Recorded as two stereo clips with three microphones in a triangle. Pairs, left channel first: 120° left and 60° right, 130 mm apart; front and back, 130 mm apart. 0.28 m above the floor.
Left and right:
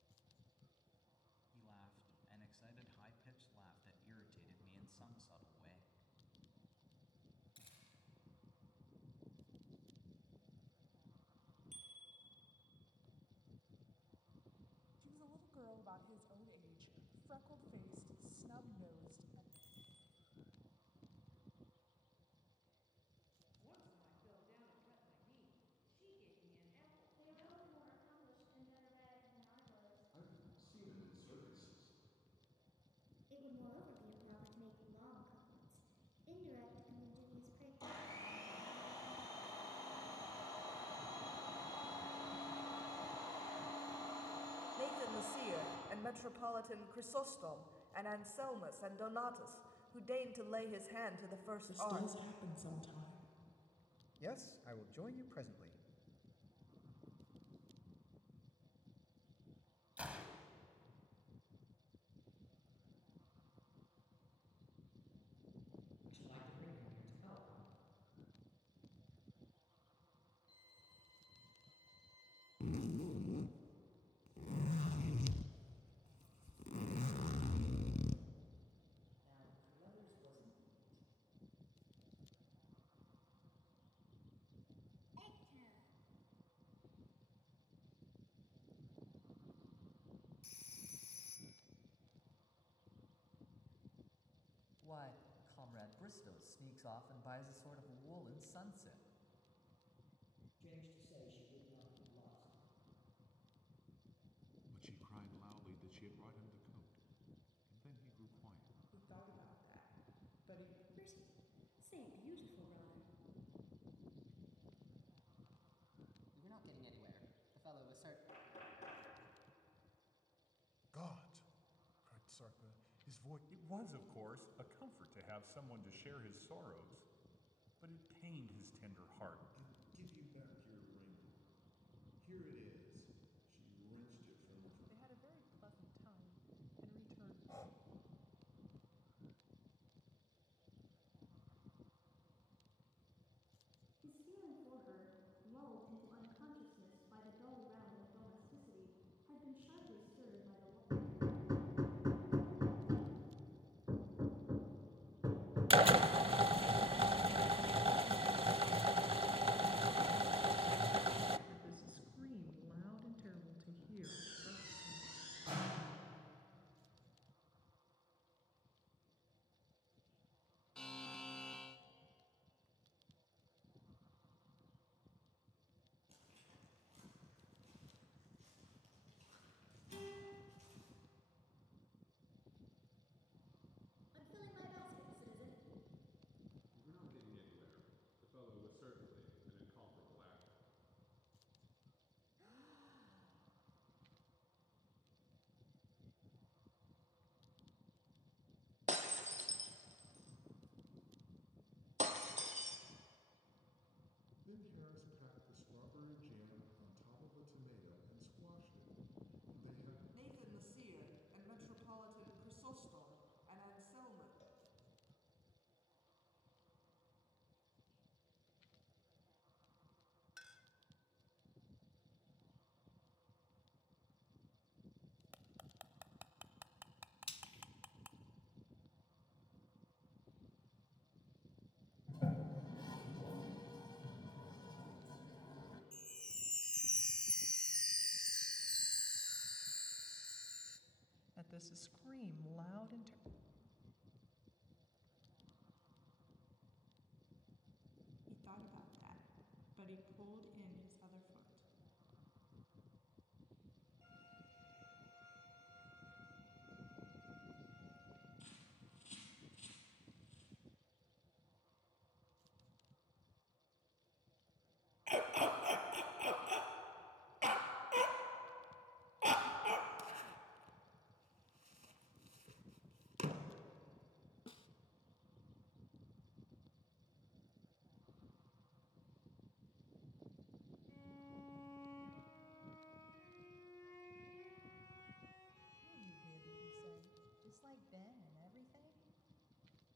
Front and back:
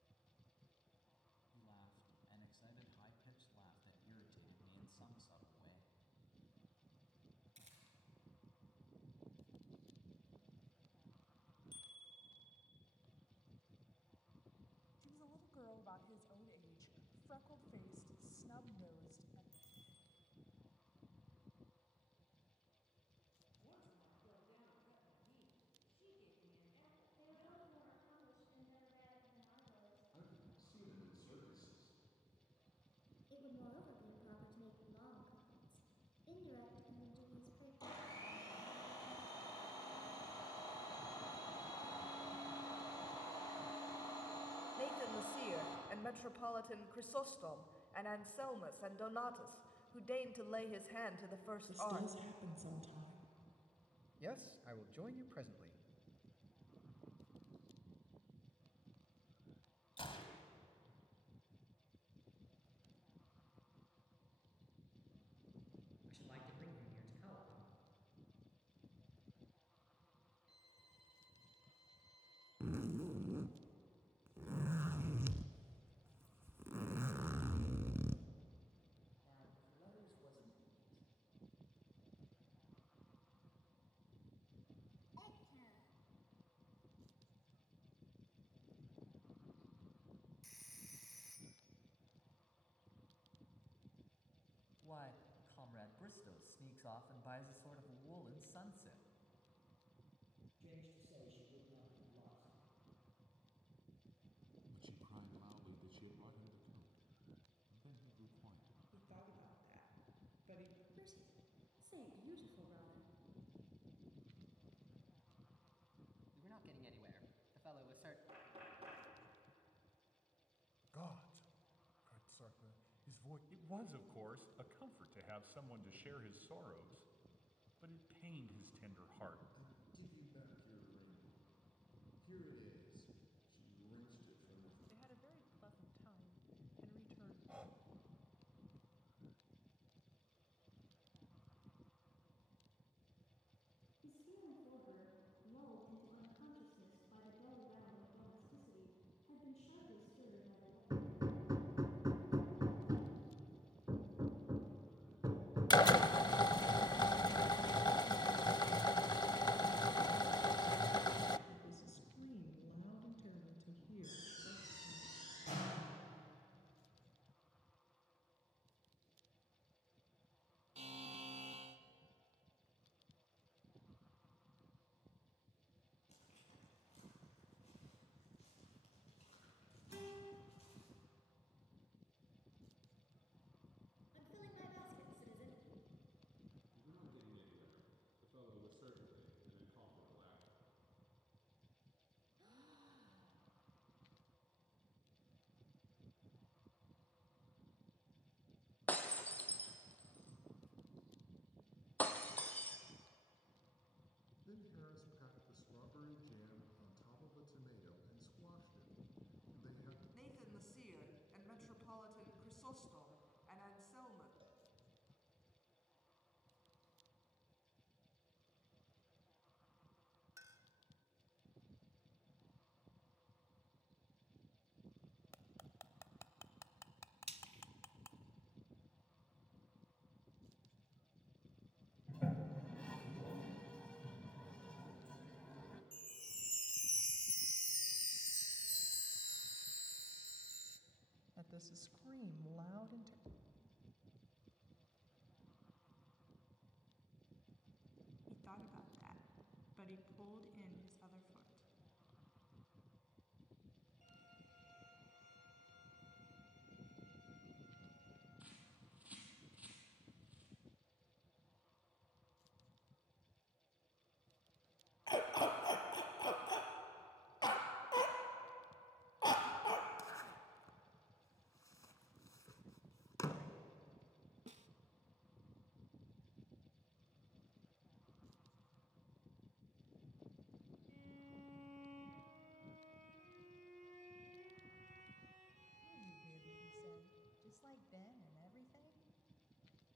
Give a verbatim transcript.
He laughed, an excited, high-pitched laugh that irritated me in some subtle way. She was a little girl about his own age, freckled-faced, snub-nosed, and it would moreover be a problem to make long comments, indirect and invidious practice. Nathan the seer and Metropolitan Chrysostom and Anselmus and Donatus, who deigned to lay his hand to the first this art. This does happen sometime. Yes, I will join you presently. Why, Comrade Bristow sneaks off and buys a sort of woolen sunset. Strange to say, she would not be lost. But she cried loudly that she had brought him the coat. And then he grew quiet. He thought about that, but he... Bristow, say beautiful, Rowan. We were not getting anywhere. The fellow was certain... God! cried Sarka. His voice, it was, of course, a comfort to have someone to share his sorrows, but it pained his tender heart. I'll give you back your ring. Here it is. She wrenched it from her. They had a very pleasant time and returned. His feeling for her, lulled into unconsciousness by the dull round of domesticity, had been sharply stirred by the Then Harris packed the strawberry jam on top of a tomato and squashed it. They had Nathan the seer and Metropolitan Chrysostom and Anselmus. This is scream loud and terrible. He thought about that, but he pulled in his other foot. Like Ben and everything?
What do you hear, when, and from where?
1.5 s a man speaking: 35° left, 1.9 m
7.5 s a camera shutter: 165° left, 4.5 m
11.7 s a bicycle bell: 55° right, 5 m
15.0 s a woman speaking: 40° right, 1.1 m
19.5 s a bicycle bell: 20° right, 9.5 m
23.6 s a woman speaking: 40° left, 6.5 m
27.2 s a woman speaking: 65° left, 7 m
30.1 s a man speaking: 60° left, 9.5 m
33.3 s a woman speaking: 50° right, 4 m
37.8 s a blender: 60° left, 4.5 m
44.8 s a woman speaking: 50° right, 1.2 m
51.7 s a woman speaking: 160° left, 3 m
54.2 s a man speaking: 125° left, 0.9 m
60.0 s a gunshot: 15° left, 1.9 m
66.1 s a man speaking: 90° left, 5.5 m
70.5 s a violin: 95° right, 9 m
72.6 s a zipper: 110° left, 0.8 m
79.2 s a man speaking: 55° right, 8.5 m
85.2 s a child speaking: 55° right, 1.7 m
90.4 s a phone ringing: 90° left, 1.1 m
94.8 s a man speaking: 65° left, 1.4 m
100.6 s a man speaking: 145° left, 7.5 m
104.7 s a man speaking: 145° right, 2 m
108.9 s a woman speaking: 170° left, 4.5 m
111.0 s a woman speaking: 125° left, 3.5 m
116.3 s a man speaking: 105° right, 1.9 m
118.3 s knocking: 135° left, 8.5 m
120.9 s a man speaking: 40° left, 0.9 m
123.5 s a man speaking: 115° right, 1.2 m
129.5 s a man speaking: 50° right, 4.5 m
134.9 s a woman speaking: 60° right, 1.0 m
137.5 s breathing: 115° left, 1.2 m
144.0 s a woman speaking: 15° left, 3.5 m
150.9 s hammering: 120° right, 1.5 m
155.7 s a drill: 45° right, 0.5 m
161.5 s a woman speaking: 20° left, 3 m
164.0 s a door slam: 15° right, 10 m
170.8 s a buzzer: 155° right, 1.3 m
176.1 s footsteps: 25° right, 8.5 m; by 180.9 s 35° right, 11 m
179.9 s a guitar: 115° left, 5 m
184.1 s a woman speaking: 5° right, 4.5 m
186.8 s a man speaking: 135° right, 3 m
192.4 s a gasp: 125° right, 2.5 m
198.9 s breaking glass: 75° right, 1.8 m
204.5 s a man speaking: 55° right, 3 m
210.1 s a woman speaking: 85° right, 3 m
214.4 s a cowbell: 140° left, 3.5 m
220.4 s a clink: 140° right, 1.0 m
225.3 s cutlery clinking: 15° right, 0.6 m
227.3 s frying: 155° left, 1.0 m
232.1 s a toilet flushing: 80° left, 1.6 m
235.9 s a chime: 155° right, 1.1 m
241.4 s a woman speaking: 150° right, 1.1 m
243.2 s a thud: 125° right, 1.6 m
248.3 s a woman speaking: 85° right, 2 m
254.0 s a violin: 5° left, 6 m
258.4 s a bird: 100° left, 4 m
265.1 s a dog barking: 55° right, 2 m
270.0 s a zipper: 60° right, 1.3 m
274.5 s a snare drum: 160° left, 0.7 m
280.9 s a violin: 175° right, 3.5 m
285.8 s a woman speaking: 35° right, 1.4 m